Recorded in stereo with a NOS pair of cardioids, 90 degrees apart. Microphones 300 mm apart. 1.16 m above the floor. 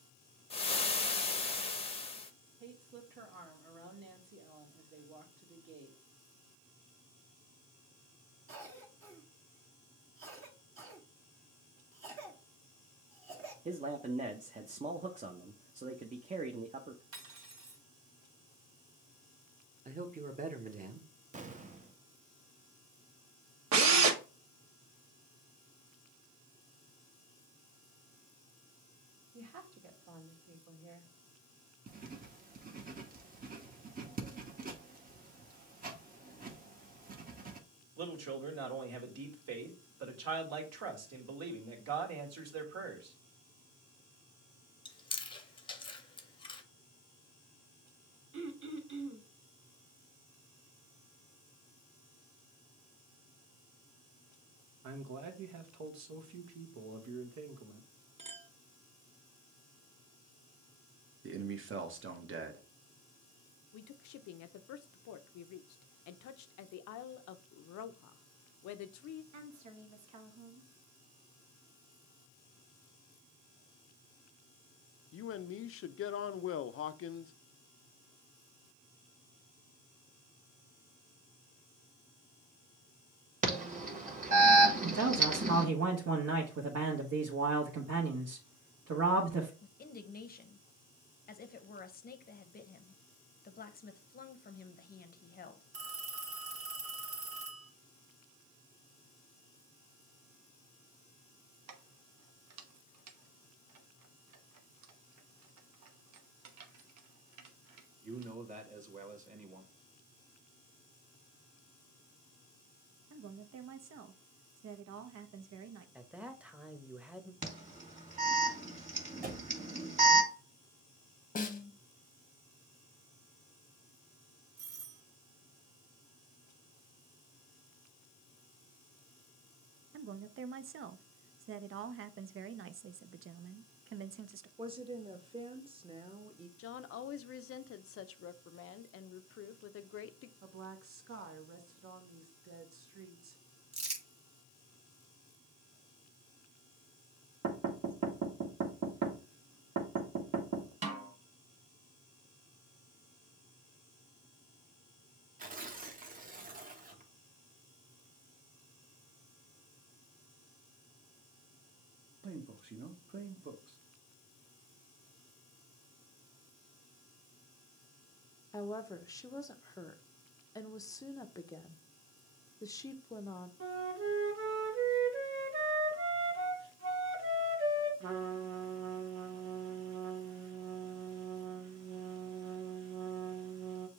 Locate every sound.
0.5 s frying: 20° left, 0.8 m
2.6 s a woman speaking: 35° right, 1.6 m
8.5 s a cough: 45° right, 1.7 m
13.7 s a man speaking: 25° right, 0.8 m
17.1 s cutlery clinking: 65° right, 2 m
19.9 s a man speaking: 25° right, 1.1 m
21.3 s an explosion: 25° right, 0.8 m
23.7 s a drill: 65° right, 1.2 m
29.3 s a woman speaking: 60° right, 1.9 m
31.9 s writing: 30° right, 1.1 m
38.0 s a man speaking: 60° right, 1.9 m
44.9 s chewing: 15° left, 0.8 m
48.3 s throat clearing: 45° right, 2 m
54.8 s a man speaking: 65° right, 1.4 m
58.2 s a clink: 20° right, 1.3 m
61.2 s a man speaking: 45° right, 1.3 m
63.7 s a woman speaking: 70° left, 0.7 m
69.3 s a woman speaking: 65° right, 1.3 m
75.1 s a man speaking: 45° left, 0.5 m
83.4 s an alarm: 25° right, 1.5 m
84.8 s a man speaking: 60° right, 1.5 m
89.6 s a woman speaking: 30° left, 0.8 m
95.7 s a phone ringing: 55° right, 1.7 m
101.7 s keys jangling: 70° right, 0.9 m
108.0 s a man speaking: 25° right, 1.5 m
113.1 s a woman speaking: 60° right, 0.9 m
116.0 s a man speaking: 5° right, 1.0 m
117.4 s an alarm: 25° right, 2 m
119.2 s a door slam: 30° right, 1.2 m
121.3 s a snare drum: 25° left, 0.9 m
124.6 s a doorbell: 70° right, 2 m
129.9 s a woman speaking: 45° right, 0.5 m
134.6 s a woman speaking: 20° right, 1.1 m
136.6 s a woman speaking: 50° left, 0.6 m
140.4 s a woman speaking: 45° right, 1.2 m
143.7 s crumpling: 25° right, 1.7 m
147.4 s knocking: 65° right, 1.3 m
150.8 s a snare drum: 25° right, 2 m
155.4 s tearing paper: 30° right, 1.1 m
162.2 s a man speaking: 30° right, 1.0 m
168.5 s a woman speaking: 10° left, 0.7 m
173.6 s a flute: 45° right, 1.3 m
178.0 s a trumpet: 60° right, 0.9 m